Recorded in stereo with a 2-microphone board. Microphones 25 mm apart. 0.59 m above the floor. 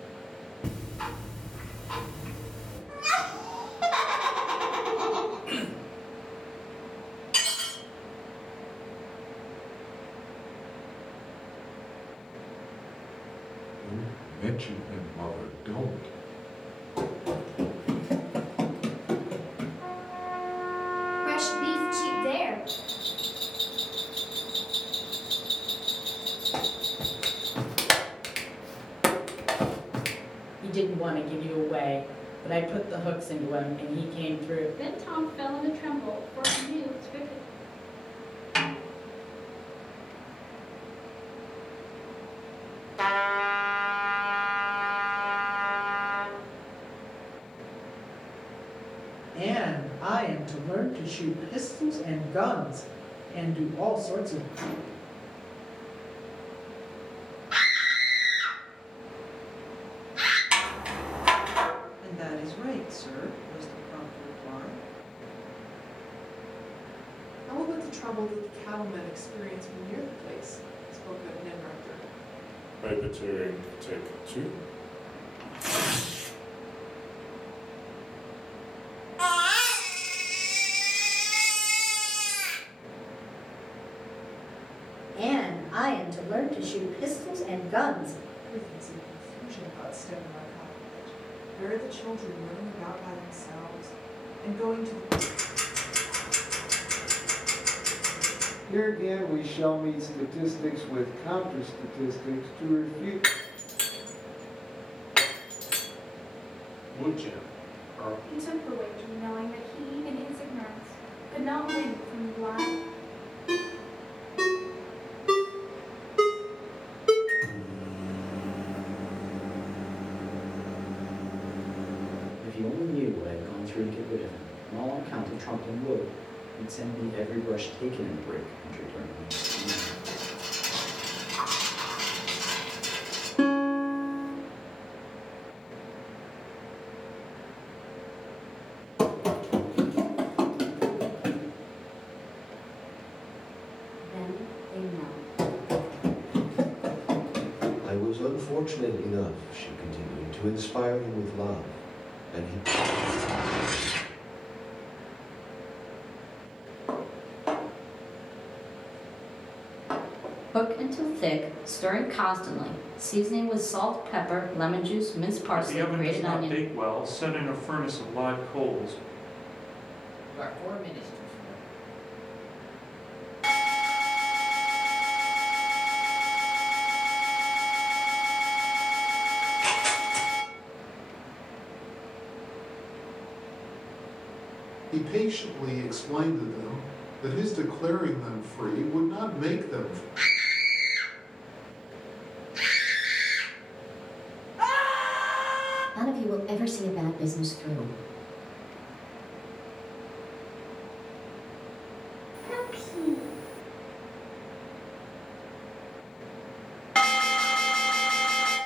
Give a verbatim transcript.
Mention him, Mother, don't. Fresh beef cheap there. He didn't want to give you away, but I put the hooks into him and he came through. Then Tom fell in a tremble, for he knew it's wicked. And I am to learn to shoot pistols and guns and do all sorts of... And that is right, sir, was the prompt reply. How about the trouble that the cattlemen experience when near the place? Spoke of Ned Rector. Rapiteering, take two. I am to learn to shoot pistols and guns. Everything's in confusion about Steppenwolf College. Where are the children running about by themselves and going to the... Here again we shall meet statistics with counter-statistics to refute... Woodjam. He took the wager, knowing that he, in his ignorance, could not win from the lie. If you only knew what I had gone through to get rid of him, and all on account of trampling wood, he'd send me every brush taken in the break country tournament. Then they knelt. I was unfortunate enough, she continued, to inspire him with love. And he... Cook until thick, stirring constantly, seasoning with salt, pepper, lemon juice, minced parsley, grated onion. If the oven does not bake well, set in a furnace of live coals. About four minutes. He patiently explained to them that his declaring them free would not make them free. None of you will ever see a bad business through. How cute.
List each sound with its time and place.
0.6 s ticking: 25° left (ahead or behind), 1.3 m
2.9 s laughter: 50° right (ahead or behind), 0.9 m
5.5 s throat clearing: 35° left (ahead or behind), 1.4 m
7.3 s dishes clattering: 50° left (ahead or behind), 1.6 m
13.8 s a man speaking: 35° left (ahead or behind), 0.7 m
17.0 s running footsteps: 30° right (ahead or behind), 0.9 m; by 19.8 s 40° left (ahead or behind), 1.1 m
19.8 s a trumpet: 35° right (ahead or behind), 0.9 m
21.2 s a woman speaking: 15° right (ahead or behind), 0.8 m
22.7 s a bell: 30° left (ahead or behind), 1.7 m
26.5 s a clap: centre (ahead or behind), 0.6 m
30.6 s a woman speaking: 10° left (ahead or behind), 0.6 m
34.8 s a woman speaking: 40° left (ahead or behind), 1.6 m
36.4 s a camera shutter: 45° left (ahead or behind), 1.7 m
38.5 s a snare drum: 5° left (ahead or behind), 1.2 m
43.0 s a trumpet: centre (ahead or behind), 0.5 m
49.3 s a woman speaking: 5° right (ahead or behind), 0.7 m
54.5 s a microwave: 40° left (ahead or behind), 1.1 m
57.5 s a scream: 35° right (ahead or behind), 1.1 m
60.5 s scissors: 40° right (ahead or behind), 0.5 m
62.0 s a woman speaking: 15° left (ahead or behind), 0.6 m
67.5 s a woman speaking: 30° right (ahead or behind), 1.1 m
72.8 s tearing paper: 15° right (ahead or behind), 0.5 m
79.2 s a baby crying: 25° left (ahead or behind), 0.5 m
85.1 s a woman speaking: 10° right (ahead or behind), 1.6 m
88.5 s a woman speaking: 10° right (ahead or behind), 1.5 m
95.1 s ticking: 25° left (ahead or behind), 0.9 m
98.7 s a man speaking: 35° left (ahead or behind), 0.7 m
103.2 s breaking glass: 40° left (ahead or behind), 0.8 m
106.9 s a man speaking: 30° left (ahead or behind), 1.2 m
108.3 s a woman speaking: 25° right (ahead or behind), 1.3 m
111.7 s a ringtone: 30° right (ahead or behind), 0.7 m
117.3 s a microwave: 40° left (ahead or behind), 1.7 m
122.4 s a man speaking: 25° right (ahead or behind), 1.0 m
129.3 s dripping: 5° right (ahead or behind), 1.1 m
133.4 s a guitar: 25° left (ahead or behind), 1.0 m
139.0 s running footsteps: 30° left (ahead or behind), 0.6 m; by 141.4 s 40° right (ahead or behind), 1.2 m
144.0 s a woman speaking: 35° right (ahead or behind), 0.8 m
145.4 s running footsteps: 10° left (ahead or behind), 0.6 m; by 147.7 s 35° left (ahead or behind), 1.6 m
147.8 s a man speaking: 40° left (ahead or behind), 1.0 m
152.7 s a whoosh: 5° left (ahead or behind), 0.7 m
156.9 s dishes clattering: 30° right (ahead or behind), 0.5 m
160.5 s a woman speaking: 25° left (ahead or behind), 0.8 m
165.5 s a man speaking: 20° right (ahead or behind), 0.6 m
170.3 s a man speaking: 5° left (ahead or behind), 1.7 m
173.4 s an alarm: centre (ahead or behind), 0.6 m
179.4 s tearing paper: 5° left (ahead or behind), 0.7 m
184.9 s a man speaking: 20° right (ahead or behind), 0.8 m
190.2 s a scream: 30° right (ahead or behind), 0.8 m
195.9 s a woman speaking: 25° left (ahead or behind), 1.1 m
202.3 s a child speaking: 5° left (ahead or behind), 1.4 m
206.9 s an alarm: 30° left (ahead or behind), 0.8 m